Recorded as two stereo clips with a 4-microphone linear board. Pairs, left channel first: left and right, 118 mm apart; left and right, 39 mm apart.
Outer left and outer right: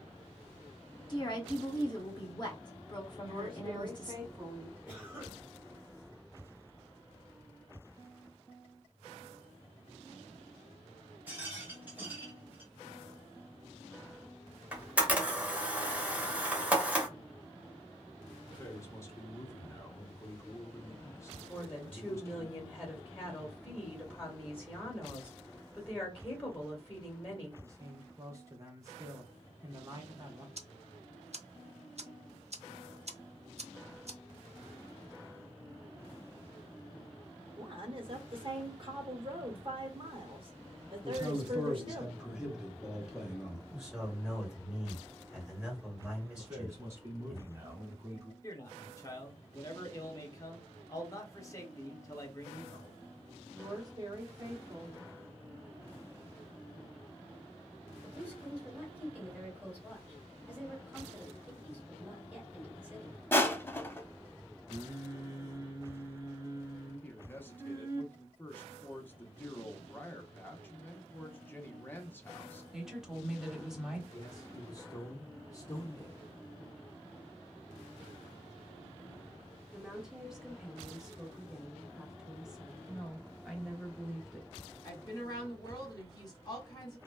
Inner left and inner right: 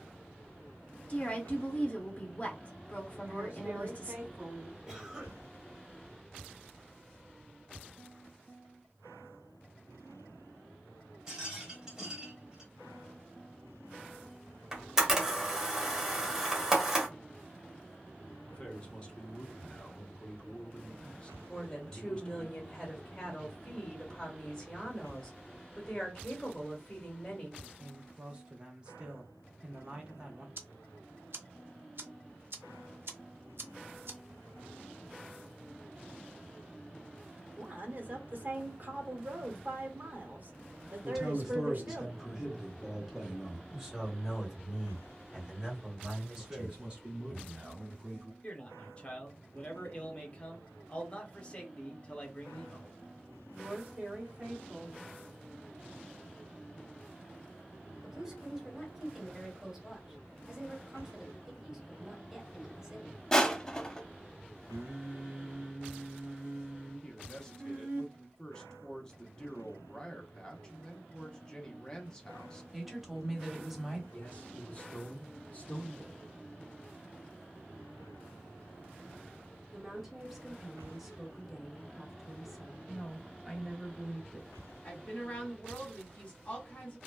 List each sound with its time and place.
1.1 s a woman speaking: 35° left (ahead or behind), 1.0 m
3.2 s a woman speaking: 40° right (ahead or behind), 1.1 m
4.9 s a cough: 5° right (ahead or behind), 1.6 m
11.3 s a rattle: 15° right (ahead or behind), 1.1 m
14.7 s a camera shutter: 10° right (ahead or behind), 0.9 m
18.5 s a man speaking: 25° left (ahead or behind), 0.8 m
21.5 s a woman speaking: 10° left (ahead or behind), 1.2 m
27.6 s a man speaking: 25° right (ahead or behind), 0.8 m
30.6 s ticking: 65° right (ahead or behind), 0.5 m
37.6 s a woman speaking: 45° right (ahead or behind), 1.0 m
41.0 s a man speaking: 5° right (ahead or behind), 1.1 m
43.7 s a man speaking: 10° right (ahead or behind), 1.7 m
46.4 s a man speaking: 25° right (ahead or behind), 1.3 m
48.4 s a man speaking: 25° left (ahead or behind), 1.0 m
53.5 s a woman speaking: 30° right (ahead or behind), 0.9 m
58.0 s a woman speaking: 15° right (ahead or behind), 1.7 m
63.3 s crushing: 20° left (ahead or behind), 0.5 m
64.7 s singing: 30° right (ahead or behind), 0.7 m
67.0 s a man speaking: 15° left (ahead or behind), 0.7 m
72.7 s a woman speaking: 5° right (ahead or behind), 0.9 m
74.1 s a man speaking: 30° left (ahead or behind), 0.8 m
79.7 s a woman speaking: 5° right (ahead or behind), 0.8 m
82.9 s a woman speaking: 5° right (ahead or behind), 0.7 m
84.8 s a woman speaking: 35° left (ahead or behind), 1.3 m